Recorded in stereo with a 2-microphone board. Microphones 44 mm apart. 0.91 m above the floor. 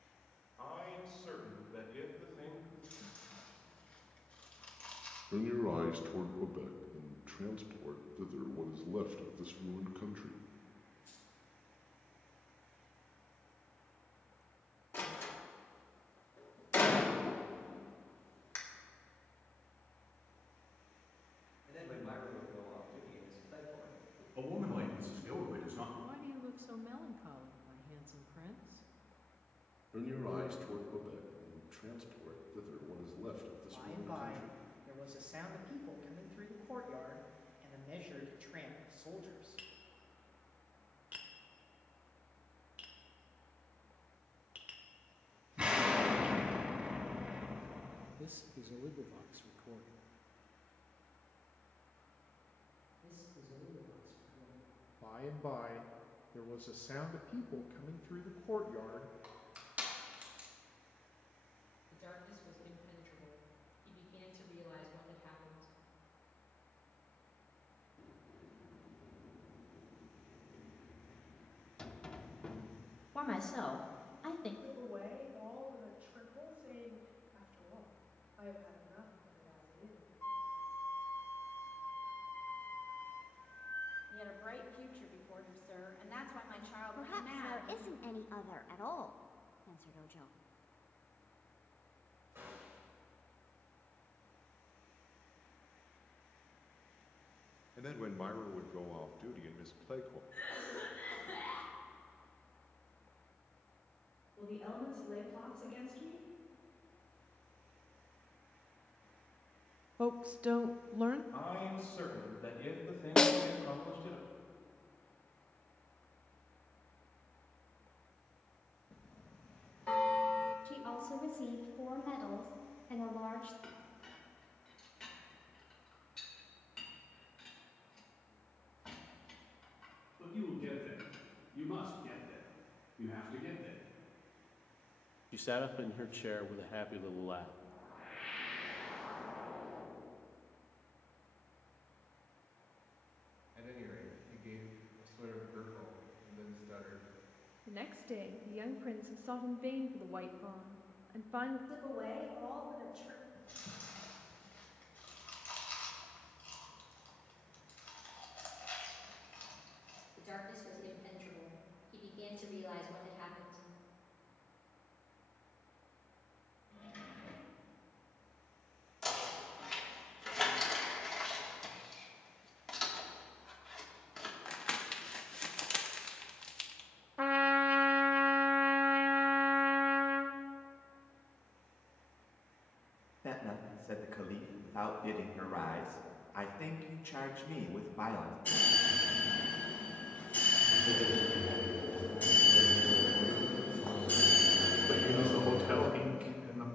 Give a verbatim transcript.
I'm certain that if the thing... Bend your eyes toward Quebec and transport thither what is left of this ruined country. And then when Myra would go off duty in Missus Leghorn... A woman like Missus Gilroy does not... Why do you look so melancholy, my handsome prince? Turn your eyes toward Quebec and transport thither what is left of this ruined country. There was a sound of people coming through the courtyard and a measured tramp of soldiers. This is a LibriVox recording. This is a LibriVox recording. By and by, there was a sound of people coming through the courtyard. The darkness was impenetrable. He began to realize what had happened. For myself, I think... Slip away all in a tremble, saying, after all, I have had enough of it as it is. He had a bright future before him, sir, and that's why my child went mad. Perhaps there isn't any other at all, answered Ojo. And then when Myra would go off duty in Miss Leghorn... Will the elements lay plots against me? Folks don't learn? I'm certain that if the thing we accomplished it... She also received four medals and a large... But you will get there. You must get there. You have to get there. She sat up in her chair with a happy little laugh. At any rate, he gave a sort of gurgle and then stuttered. The next day, the young prince sought in vain for the white fawn, and finally... Slip away all in a trip... The darkness was impenetrable. He began to realize what had happened. Fetnah, said the Caliph, without bidding her rise, I think you charge me with violence. But you know the Hotel Incorporated and the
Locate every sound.
0.6 s a man speaking: 20° left (ahead or behind), 3 m
2.7 s chewing: 35° left (ahead or behind), 1.5 m
5.3 s a man speaking: 35° right (ahead or behind), 0.8 m
11.1 s keys jangling: 75° left (ahead or behind), 4.5 m
14.9 s a door slam: 65° left (ahead or behind), 1.5 m
21.7 s a man speaking: 20° left (ahead or behind), 3 m
24.4 s a man speaking: 60° right (ahead or behind), 2.5 m
26.0 s a woman speaking: 55° right (ahead or behind), 0.8 m
29.9 s a man speaking: 15° right (ahead or behind), 1.7 m
33.7 s a man speaking: 30° right (ahead or behind), 1.5 m
39.6 s tapping: 40° right (ahead or behind), 1.0 m
45.6 s an explosion: 30° right (ahead or behind), 1.5 m
48.2 s a man speaking: 50° right (ahead or behind), 0.7 m
53.0 s a man speaking: 75° right (ahead or behind), 3.5 m
55.0 s a man speaking: 45° left (ahead or behind), 0.7 m
59.2 s crushing: 40° right (ahead or behind), 2 m
61.9 s a woman speaking: 80° left, 4.5 m
68.0 s a sliding door: 20° left (ahead or behind), 0.6 m
73.2 s a woman speaking: 15° left (ahead or behind), 1.3 m
74.6 s a woman speaking: 40° right (ahead or behind), 2 m
80.2 s a flute: 75° left (ahead or behind), 0.6 m
84.1 s a woman speaking: 40° left (ahead or behind), 1.4 m
87.0 s a woman speaking: 55° left (ahead or behind), 0.6 m
92.3 s a gunshot: 75° right (ahead or behind), 3 m
97.8 s a man speaking: 15° left (ahead or behind), 0.7 m
100.3 s a cough: 70° left (ahead or behind), 4.5 m
104.4 s a woman speaking: 30° left (ahead or behind), 3.5 m
110.0 s a woman speaking: 35° right (ahead or behind), 0.5 m
111.3 s a man speaking: 85° left, 3.5 m
113.2 s a snare drum: 20° left (ahead or behind), 0.5 m
118.9 s a bell: 30° left (ahead or behind), 1.2 m
120.7 s a woman speaking: 40° left (ahead or behind), 1.7 m
123.6 s a clink: 15° left (ahead or behind), 2.5 m
130.2 s a man speaking: 35° left (ahead or behind), 2.5 m
135.3 s a man speaking: 55° left (ahead or behind), 0.6 m
137.6 s a whoosh: 20° left (ahead or behind), 3 m
143.6 s a man speaking: 45° right (ahead or behind), 2 m
147.7 s a woman speaking: 55° right (ahead or behind), 0.8 m
151.7 s a woman speaking: 20° right (ahead or behind), 1.8 m
153.3 s chewing: 50° left (ahead or behind), 1.9 m
160.2 s a woman speaking: 45° left (ahead or behind), 3 m
166.7 s a drawer: 40° left (ahead or behind), 3 m
169.0 s knocking: 15° left (ahead or behind), 1.9 m
174.4 s crumpling: 25° left (ahead or behind), 0.9 m
177.2 s a trumpet: 40° right (ahead or behind), 0.7 m
183.2 s a man speaking: 65° left (ahead or behind), 1.4 m
188.4 s a bell: 45° left (ahead or behind), 3.5 m
194.9 s a man speaking: 35° right (ahead or behind), 2 m